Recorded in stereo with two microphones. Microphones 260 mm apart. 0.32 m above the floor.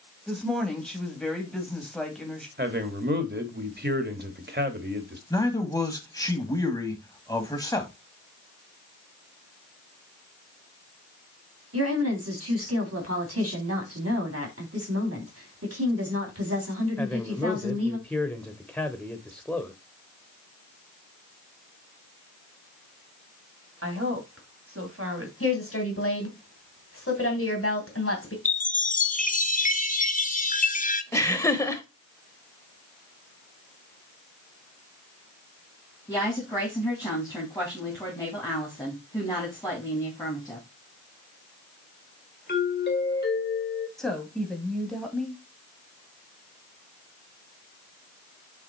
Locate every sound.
0.3 s a woman speaking: 5° left (ahead or behind), 2 m
2.6 s a man speaking: 40° right (ahead or behind), 1.2 m
5.3 s a man speaking: 15° left (ahead or behind), 1.7 m
11.7 s a woman speaking: 60° right (ahead or behind), 3 m
17.0 s a man speaking: 5° left (ahead or behind), 0.9 m
23.8 s a woman speaking: 55° right (ahead or behind), 2 m
25.4 s a woman speaking: 55° left (ahead or behind), 2.5 m
28.4 s a chime: 30° left (ahead or behind), 0.5 m
31.1 s laughter: 10° left (ahead or behind), 1.1 m
36.1 s a woman speaking: 15° left (ahead or behind), 2.5 m
42.5 s a doorbell: 40° left (ahead or behind), 1.8 m
44.0 s a woman speaking: centre (ahead or behind), 1.9 m